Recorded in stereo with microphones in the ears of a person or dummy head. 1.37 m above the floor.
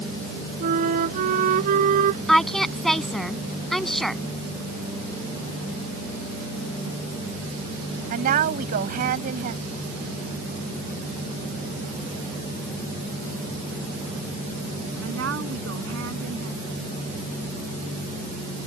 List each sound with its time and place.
0.6 s a flute: 50° right (ahead or behind)
2.3 s a woman speaking: 5° right (ahead or behind)
8.1 s a woman speaking: 50° right (ahead or behind)
15.0 s a woman speaking: 85° right